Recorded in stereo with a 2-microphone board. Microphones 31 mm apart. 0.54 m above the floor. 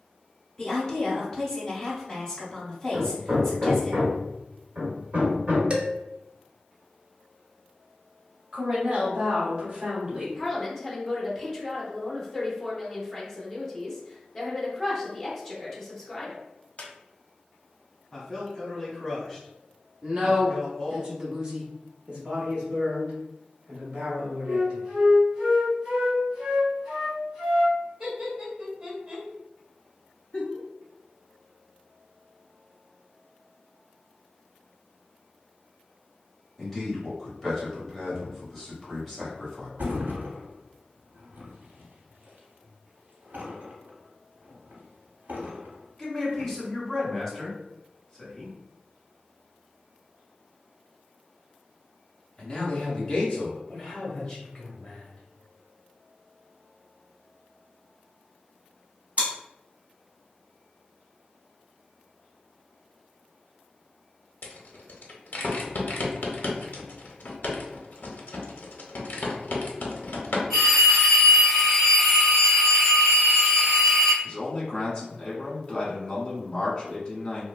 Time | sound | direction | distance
0.6 | a woman speaking | 20° left (ahead or behind) | 0.8 m
2.9 | hammering | 55° right (ahead or behind) | 1.0 m
5.7 | dishes clattering | 35° right (ahead or behind) | 0.6 m
8.5 | a woman speaking | 35° right (ahead or behind) | 1.5 m
10.4 | a woman speaking | 5° left (ahead or behind) | 0.8 m
16.8 | a squeak | 45° left (ahead or behind) | 0.5 m
18.1 | a man speaking | 15° left (ahead or behind) | 1.1 m
20.0 | a woman speaking | 20° right (ahead or behind) | 0.8 m
22.1 | a man speaking | 35° right (ahead or behind) | 0.8 m
24.4 | a flute | 5° right (ahead or behind) | 1.7 m
28.0 | laughter | 25° right (ahead or behind) | 1.6 m
30.3 | a giggle | 45° left (ahead or behind) | 0.7 m
36.6 | a man speaking | 10° left (ahead or behind) | 1.4 m
39.8 | a thud | 75° right (ahead or behind) | 1.0 m
46.0 | a man speaking | 15° left (ahead or behind) | 1.4 m
52.4 | a man speaking | 30° left (ahead or behind) | 0.8 m
53.7 | a man speaking | 15° left (ahead or behind) | 0.9 m
59.2 | chewing | 45° right (ahead or behind) | 1.4 m
64.4 | a rattle | 60° left (ahead or behind) | 0.5 m
70.5 | a phone ringing | 5° left (ahead or behind) | 0.8 m
74.2 | a man speaking | 30° left (ahead or behind) | 1.2 m